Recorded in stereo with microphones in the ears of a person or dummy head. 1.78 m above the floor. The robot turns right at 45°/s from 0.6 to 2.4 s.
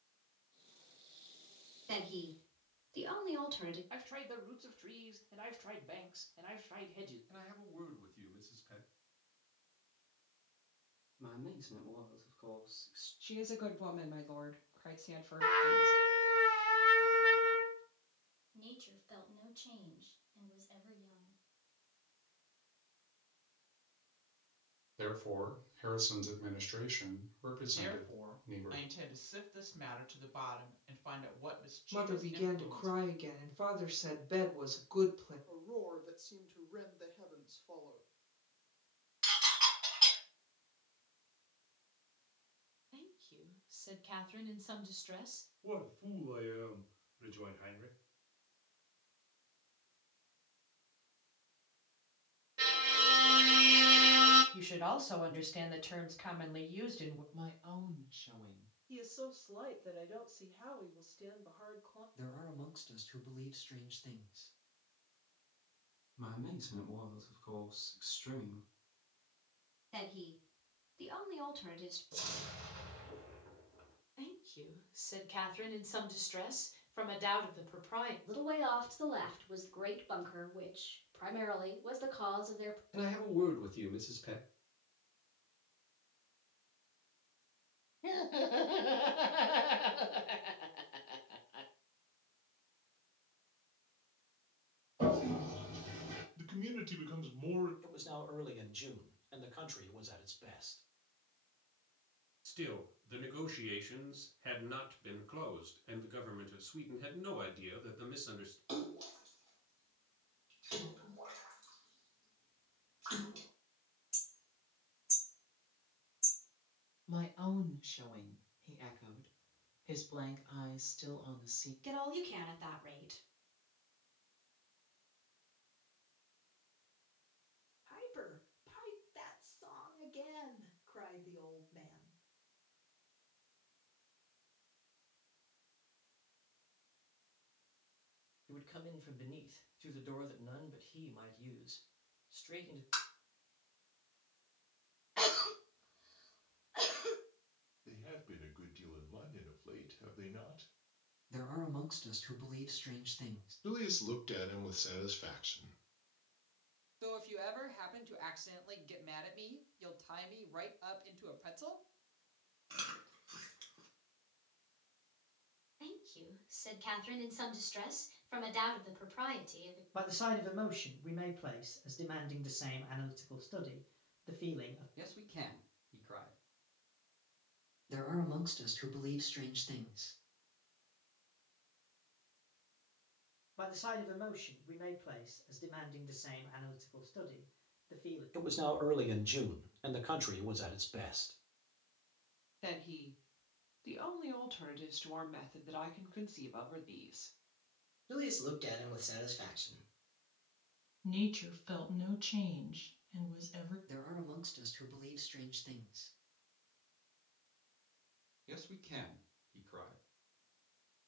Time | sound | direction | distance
1.9 | a woman speaking | 65° right (ahead or behind) | 1.2 m
3.9 | a man speaking | 20° right (ahead or behind) | 0.6 m
7.3 | a man speaking | centre (ahead or behind) | 1.5 m
11.2 | a man speaking | centre (ahead or behind) | 0.8 m
13.2 | a woman speaking | 55° left (ahead or behind) | 0.5 m
15.4 | a trumpet | 55° right (ahead or behind) | 1.4 m
18.5 | a woman speaking | 15° right (ahead or behind) | 1.4 m
25.0 | a man speaking | 40° right (ahead or behind) | 1.3 m
27.7 | a woman speaking | 50° right (ahead or behind) | 1.3 m
31.9 | a woman speaking | 25° right (ahead or behind) | 0.8 m
35.5 | a woman speaking | centre (ahead or behind) | 0.7 m
39.2 | dishes clattering | 10° right (ahead or behind) | 0.7 m
42.9 | a woman speaking | 20° right (ahead or behind) | 0.7 m
45.6 | a man speaking | 60° right (ahead or behind) | 1.0 m
52.6 | a violin | 20° right (ahead or behind) | 0.7 m
54.5 | a woman speaking | centre (ahead or behind) | 1.1 m
57.3 | a woman speaking | 30° right (ahead or behind) | 0.7 m
58.9 | a woman speaking | 15° right (ahead or behind) | 1.1 m
62.1 | a man speaking | 35° left (ahead or behind) | 0.8 m
66.2 | a man speaking | 70° left (ahead or behind) | 1.2 m
69.9 | a woman speaking | centre (ahead or behind) | 1.7 m
72.1 | an explosion | 65° right (ahead or behind) | 1.1 m
74.2 | a woman speaking | 20° left (ahead or behind) | 1.0 m
78.2 | a woman speaking | 25° right (ahead or behind) | 1.3 m
82.9 | a man speaking | 25° left (ahead or behind) | 0.9 m
88.0 | laughter | 50° left (ahead or behind) | 0.6 m
95.0 | a toilet flushing | 25° right (ahead or behind) | 2.0 m
96.4 | a man speaking | 30° right (ahead or behind) | 0.8 m
97.8 | a man speaking | 5° right (ahead or behind) | 1.3 m
102.5 | a man speaking | 60° right (ahead or behind) | 1.5 m
108.7 | a splash | 35° right (ahead or behind) | 1.4 m
114.1 | hammering | centre (ahead or behind) | 1.4 m
117.1 | a woman speaking | 60° left (ahead or behind) | 0.8 m
121.8 | a woman speaking | 45° right (ahead or behind) | 1.0 m
127.9 | a woman speaking | 35° left (ahead or behind) | 0.9 m
138.5 | a man speaking | 25° left (ahead or behind) | 0.8 m
142.9 | tapping | 30° left (ahead or behind) | 1.5 m
145.2 | a cough | 5° left (ahead or behind) | 0.6 m
147.8 | a man speaking | 5° left (ahead or behind) | 0.6 m
151.3 | a man speaking | centre (ahead or behind) | 1.6 m
153.6 | a man speaking | 40° left (ahead or behind) | 0.6 m
157.0 | a woman speaking | 75° right (ahead or behind) | 0.5 m
162.7 | chewing | 20° right (ahead or behind) | 0.6 m
165.8 | a woman speaking | 10° right (ahead or behind) | 1.5 m
169.9 | a man speaking | centre (ahead or behind) | 0.6 m
175.0 | a man speaking | 35° right (ahead or behind) | 0.7 m
177.9 | a man speaking | 20° right (ahead or behind) | 1.2 m
183.6 | a man speaking | 45° left (ahead or behind) | 0.9 m
188.3 | a man speaking | 15° right (ahead or behind) | 0.5 m
192.6 | a woman speaking | 40° left (ahead or behind) | 0.6 m
198.1 | a man speaking | 25° right (ahead or behind) | 1.2 m
201.0 | a woman speaking | centre (ahead or behind) | 1.6 m
203.9 | a man speaking | 60° right (ahead or behind) | 0.9 m
208.5 | a man speaking | 45° right (ahead or behind) | 0.8 m